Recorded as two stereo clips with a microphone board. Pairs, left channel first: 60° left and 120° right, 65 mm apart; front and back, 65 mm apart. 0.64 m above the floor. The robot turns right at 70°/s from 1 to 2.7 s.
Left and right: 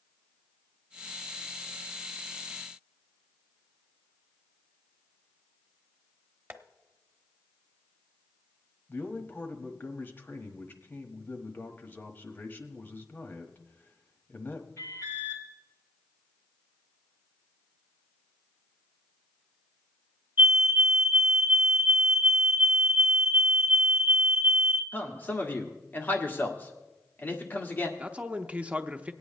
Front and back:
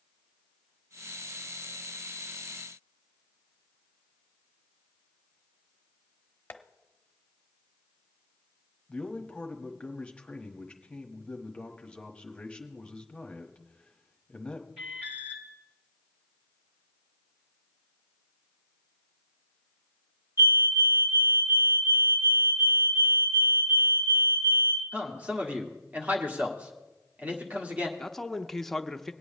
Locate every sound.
6.5 s tapping: 65° right, 0.9 m
8.9 s a man speaking: 55° left, 1.2 m
14.8 s an alarm: 105° left, 7 m
20.4 s a fire alarm: 165° right, 2.5 m
24.9 s a man speaking: 115° left, 1.5 m
28.0 s a man speaking: 80° right, 0.6 m